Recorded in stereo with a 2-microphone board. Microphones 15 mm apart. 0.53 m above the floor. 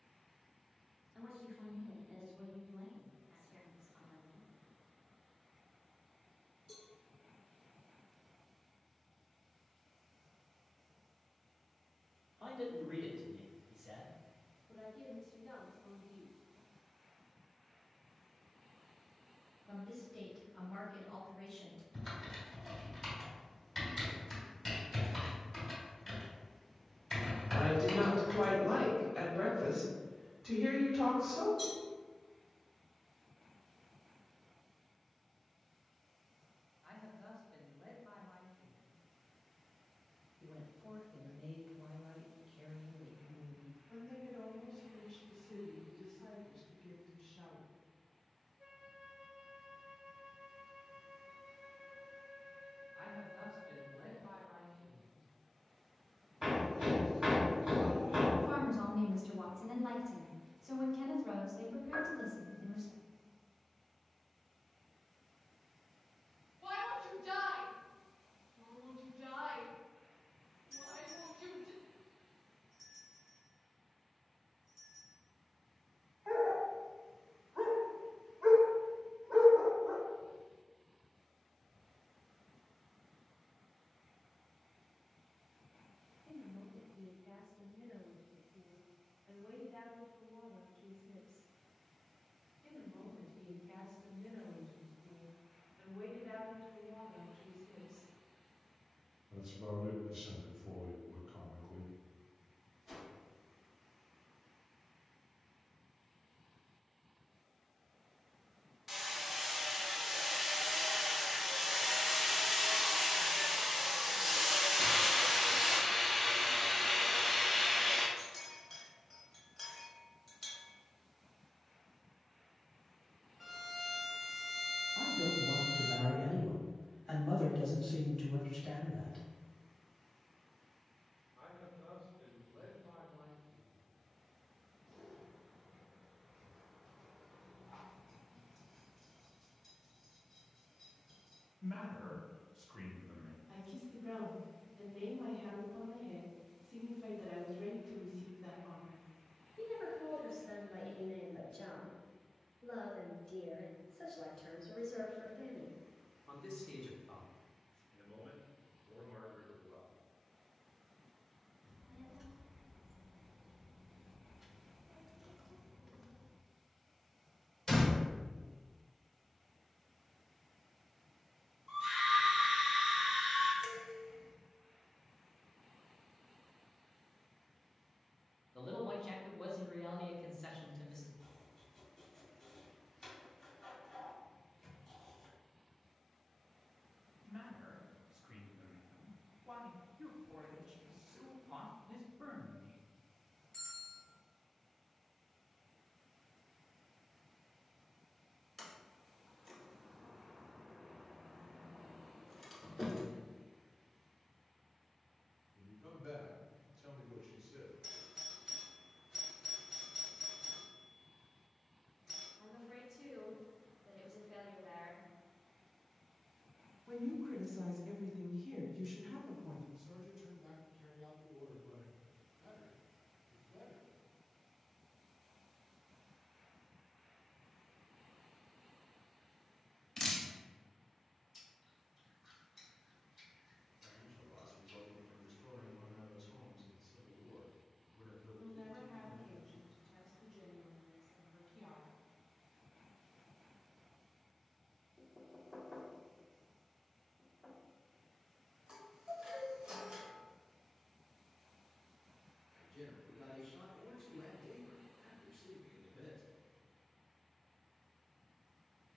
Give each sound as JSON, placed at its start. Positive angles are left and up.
{"t": 1.1, "sound": "a woman speaking", "side_deg": -30, "distance_m": 0.9}
{"t": 6.7, "sound": "a cowbell", "side_deg": -10, "distance_m": 1.2}
{"t": 12.4, "sound": "a man speaking", "side_deg": -45, "distance_m": 0.9}
{"t": 14.7, "sound": "a woman speaking", "side_deg": 5, "distance_m": 1.1}
{"t": 19.7, "sound": "a woman speaking", "side_deg": 10, "distance_m": 0.8}
{"t": 21.9, "sound": "typing on a keyboard", "side_deg": 10, "distance_m": 1.5}
{"t": 27.5, "sound": "a woman speaking", "side_deg": -20, "distance_m": 1.5}
{"t": 31.6, "sound": "a cowbell", "side_deg": -15, "distance_m": 1.8}
{"t": 36.8, "sound": "a man speaking", "side_deg": 30, "distance_m": 0.7}
{"t": 40.4, "sound": "a woman speaking", "side_deg": -25, "distance_m": 1.0}
{"t": 43.9, "sound": "a woman speaking", "side_deg": 40, "distance_m": 1.9}
{"t": 48.6, "sound": "a flute", "side_deg": -75, "distance_m": 0.6}
{"t": 53.0, "sound": "a man speaking", "side_deg": -40, "distance_m": 1.2}
{"t": 56.4, "sound": "hammering", "side_deg": -45, "distance_m": 1.7}
{"t": 58.4, "sound": "a woman speaking", "side_deg": -15, "distance_m": 1.0}
{"t": 61.9, "sound": "a piano", "side_deg": 45, "distance_m": 0.7}
{"t": 66.6, "sound": "a shout", "side_deg": -35, "distance_m": 1.5}
{"t": 70.7, "sound": "a doorbell", "side_deg": -15, "distance_m": 1.8}
{"t": 76.3, "sound": "a dog barking", "side_deg": -60, "distance_m": 0.6}
{"t": 81.6, "sound": "whispering", "side_deg": -35, "distance_m": 0.7}
{"t": 86.3, "sound": "a woman speaking", "side_deg": 30, "distance_m": 1.3}
{"t": 92.6, "sound": "a woman speaking", "side_deg": 15, "distance_m": 1.4}
{"t": 99.3, "sound": "a man speaking", "side_deg": -30, "distance_m": 0.9}
{"t": 102.9, "sound": "a whoosh", "side_deg": -10, "distance_m": 1.3}
{"t": 108.9, "sound": "hammering", "side_deg": -15, "distance_m": 0.8}
{"t": 114.8, "sound": "a hiss", "side_deg": 15, "distance_m": 0.9}
{"t": 118.2, "sound": "a clink", "side_deg": 10, "distance_m": 1.4}
{"t": 123.4, "sound": "a violin", "side_deg": 0, "distance_m": 0.7}
{"t": 125.0, "sound": "a man speaking", "side_deg": 30, "distance_m": 1.3}
{"t": 131.3, "sound": "a man speaking", "side_deg": -5, "distance_m": 1.6}
{"t": 134.9, "sound": "a zipper", "side_deg": 10, "distance_m": 1.8}
{"t": 141.6, "sound": "a man speaking", "side_deg": 10, "distance_m": 0.9}
{"t": 143.5, "sound": "a woman speaking", "side_deg": -10, "distance_m": 1.4}
{"t": 149.6, "sound": "a woman speaking", "side_deg": 40, "distance_m": 1.1}
{"t": 156.3, "sound": "a man speaking", "side_deg": 40, "distance_m": 0.9}
{"t": 157.9, "sound": "a man speaking", "side_deg": 0, "distance_m": 1.4}
{"t": 161.7, "sound": "a child speaking", "side_deg": -10, "distance_m": 0.5}
{"t": 167.7, "sound": "a door slam", "side_deg": 30, "distance_m": 1.3}
{"t": 171.7, "sound": "a scream", "side_deg": -45, "distance_m": 1.7}
{"t": 173.6, "sound": "dishes clattering", "side_deg": -45, "distance_m": 0.5}
{"t": 178.6, "sound": "a man speaking", "side_deg": 30, "distance_m": 0.7}
{"t": 181.2, "sound": "chopping", "side_deg": 35, "distance_m": 1.4}
{"t": 184.4, "sound": "a microwave", "side_deg": 15, "distance_m": 0.5}
{"t": 187.3, "sound": "a man speaking", "side_deg": -40, "distance_m": 0.8}
{"t": 193.5, "sound": "a bell", "side_deg": 70, "distance_m": 1.1}
{"t": 198.6, "sound": "a sliding door", "side_deg": 10, "distance_m": 1.1}
{"t": 205.6, "sound": "a man speaking", "side_deg": -30, "distance_m": 1.0}
{"t": 207.8, "sound": "a doorbell", "side_deg": -20, "distance_m": 1.7}
{"t": 212.4, "sound": "a woman speaking", "side_deg": -15, "distance_m": 1.0}
{"t": 216.9, "sound": "a woman speaking", "side_deg": -10, "distance_m": 0.6}
{"t": 219.7, "sound": "a man speaking", "side_deg": -25, "distance_m": 1.2}
{"t": 230.0, "sound": "dripping", "side_deg": 30, "distance_m": 0.6}
{"t": 231.3, "sound": "chewing", "side_deg": -10, "distance_m": 1.7}
{"t": 233.8, "sound": "a man speaking", "side_deg": 0, "distance_m": 1.9}
{"t": 238.4, "sound": "a woman speaking", "side_deg": 10, "distance_m": 1.6}
{"t": 245.0, "sound": "knocking", "side_deg": 30, "distance_m": 1.3}
{"t": 248.7, "sound": "a chime", "side_deg": -70, "distance_m": 1.0}
{"t": 252.5, "sound": "a man speaking", "side_deg": 25, "distance_m": 1.3}